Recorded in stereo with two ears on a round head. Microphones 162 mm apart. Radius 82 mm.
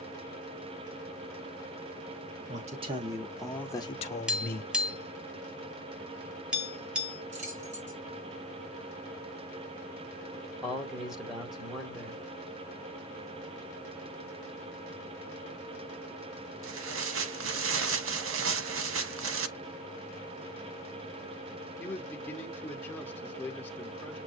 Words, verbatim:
Want to tell you all that he told me. All gazed about in wonder. He was beginning to adjust his latest impression.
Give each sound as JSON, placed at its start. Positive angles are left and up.
{"t": 2.5, "sound": "a man speaking", "side_deg": -40, "distance_m": 1.2}
{"t": 4.3, "sound": "tapping", "side_deg": -5, "distance_m": 1.0}
{"t": 7.3, "sound": "keys jangling", "side_deg": -40, "distance_m": 3.0}
{"t": 10.6, "sound": "a man speaking", "side_deg": 0, "distance_m": 1.3}
{"t": 16.6, "sound": "tearing paper", "side_deg": -70, "distance_m": 0.8}
{"t": 21.8, "sound": "a man speaking", "side_deg": 10, "distance_m": 1.0}